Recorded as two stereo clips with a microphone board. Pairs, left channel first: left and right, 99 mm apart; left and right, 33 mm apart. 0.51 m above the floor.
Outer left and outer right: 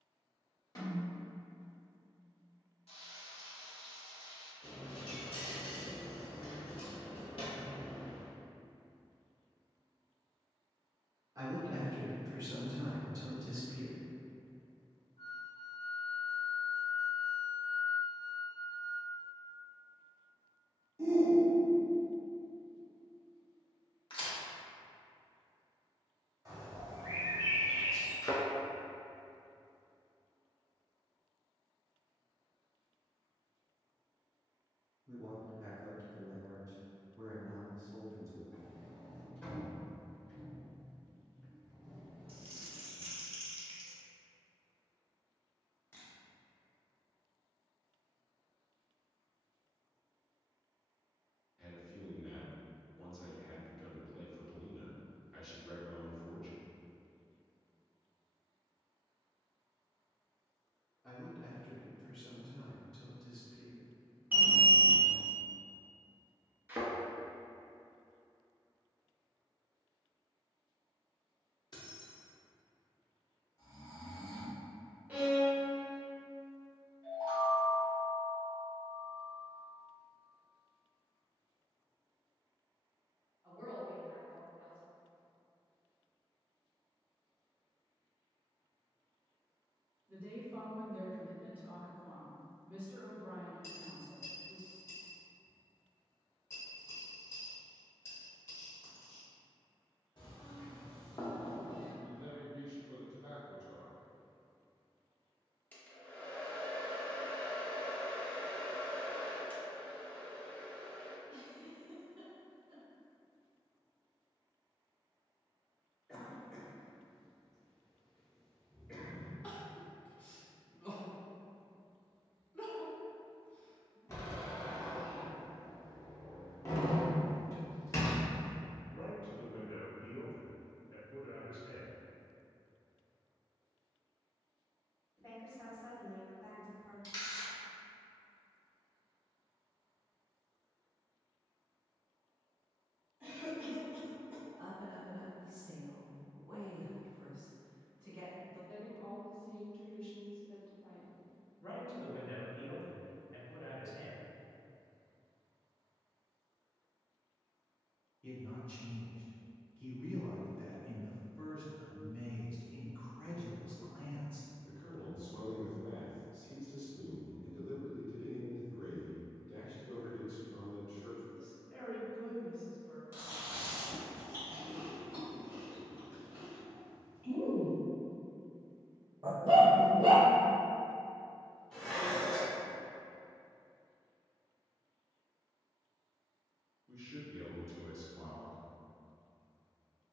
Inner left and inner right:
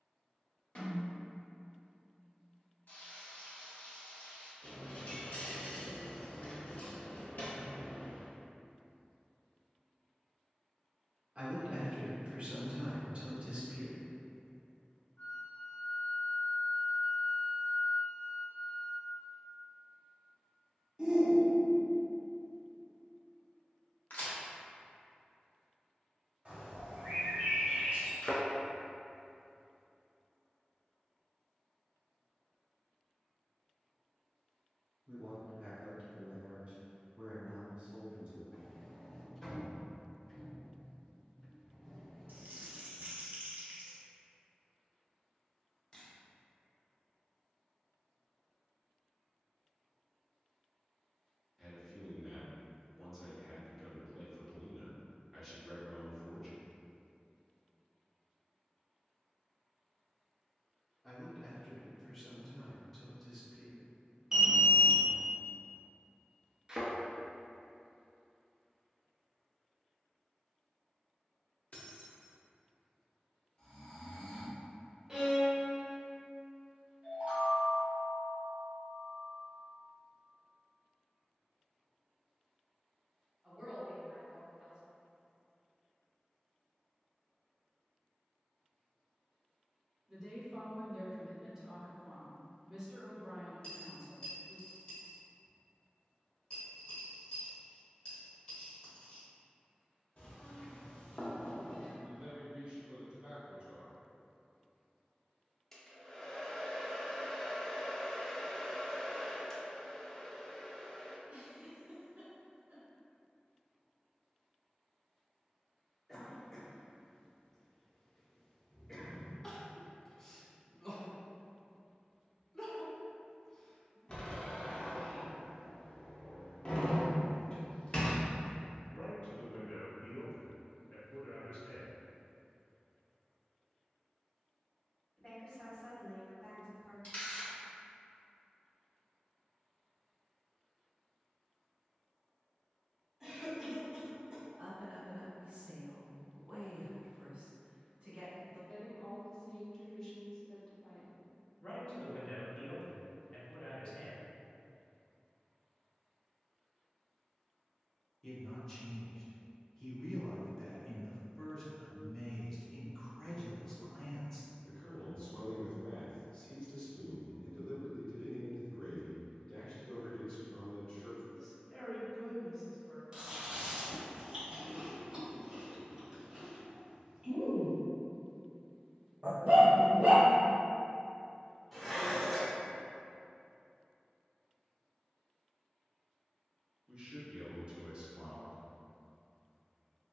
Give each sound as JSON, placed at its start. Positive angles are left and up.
{"t": 0.8, "sound": "a snare drum", "side_deg": 35, "distance_m": 1.6}
{"t": 2.9, "sound": "frying", "side_deg": 75, "distance_m": 0.8}
{"t": 4.6, "sound": "a dropped coin", "side_deg": 65, "distance_m": 1.1}
{"t": 11.3, "sound": "a man speaking", "side_deg": -40, "distance_m": 1.0}
{"t": 15.2, "sound": "a flute", "side_deg": 80, "distance_m": 1.2}
{"t": 21.0, "sound": "a shout", "side_deg": -30, "distance_m": 0.7}
{"t": 24.1, "sound": "a crack", "side_deg": 60, "distance_m": 0.9}
{"t": 26.4, "sound": "a bird", "side_deg": -35, "distance_m": 1.2}
{"t": 28.2, "sound": "a thud", "side_deg": 35, "distance_m": 0.6}
{"t": 35.1, "sound": "a man speaking", "side_deg": -40, "distance_m": 1.3}
{"t": 38.5, "sound": "a sliding door", "side_deg": 15, "distance_m": 1.4}
{"t": 42.3, "sound": "crumpling", "side_deg": -70, "distance_m": 0.6}
{"t": 45.9, "sound": "a camera shutter", "side_deg": 25, "distance_m": 0.7}
{"t": 51.6, "sound": "a man speaking", "side_deg": 0, "distance_m": 1.0}
{"t": 61.0, "sound": "a man speaking", "side_deg": 5, "distance_m": 0.8}
{"t": 64.3, "sound": "an alarm", "side_deg": -15, "distance_m": 0.6}
{"t": 66.7, "sound": "a thud", "side_deg": -20, "distance_m": 0.8}
{"t": 71.7, "sound": "keys jangling", "side_deg": 45, "distance_m": 0.6}
{"t": 73.6, "sound": "snoring", "side_deg": 30, "distance_m": 1.0}
{"t": 75.1, "sound": "a violin", "side_deg": -20, "distance_m": 0.9}
{"t": 77.0, "sound": "a chime", "side_deg": -40, "distance_m": 1.7}
{"t": 83.4, "sound": "a woman speaking", "side_deg": -15, "distance_m": 1.5}
{"t": 90.1, "sound": "a woman speaking", "side_deg": -15, "distance_m": 1.3}
{"t": 93.6, "sound": "a dropped coin", "side_deg": 30, "distance_m": 1.1}
{"t": 100.2, "sound": "knocking", "side_deg": 50, "distance_m": 0.8}
{"t": 102.0, "sound": "a man speaking", "side_deg": -40, "distance_m": 1.4}
{"t": 105.7, "sound": "a hair dryer", "side_deg": 15, "distance_m": 0.5}
{"t": 111.3, "sound": "a giggle", "side_deg": -60, "distance_m": 0.9}
{"t": 116.1, "sound": "a cough", "side_deg": 5, "distance_m": 0.7}
{"t": 119.4, "sound": "crying", "side_deg": 15, "distance_m": 0.7}
{"t": 124.1, "sound": "a door slam", "side_deg": 30, "distance_m": 0.6}
{"t": 128.9, "sound": "a man speaking", "side_deg": 55, "distance_m": 1.7}
{"t": 135.2, "sound": "a woman speaking", "side_deg": 35, "distance_m": 1.8}
{"t": 137.0, "sound": "a camera shutter", "side_deg": 40, "distance_m": 1.5}
{"t": 143.2, "sound": "a cough", "side_deg": -20, "distance_m": 1.7}
{"t": 144.6, "sound": "a woman speaking", "side_deg": -45, "distance_m": 1.5}
{"t": 148.7, "sound": "a woman speaking", "side_deg": 10, "distance_m": 0.6}
{"t": 151.6, "sound": "a man speaking", "side_deg": 35, "distance_m": 0.7}
{"t": 158.2, "sound": "a man speaking", "side_deg": 15, "distance_m": 0.8}
{"t": 164.6, "sound": "a man speaking", "side_deg": 35, "distance_m": 1.1}
{"t": 171.3, "sound": "a woman speaking", "side_deg": 10, "distance_m": 0.9}
{"t": 173.1, "sound": "chewing", "side_deg": -25, "distance_m": 1.4}
{"t": 179.2, "sound": "a dog barking", "side_deg": -50, "distance_m": 0.6}
{"t": 181.7, "sound": "dishes clattering", "side_deg": 5, "distance_m": 0.7}
{"t": 186.9, "sound": "a man speaking", "side_deg": -30, "distance_m": 0.9}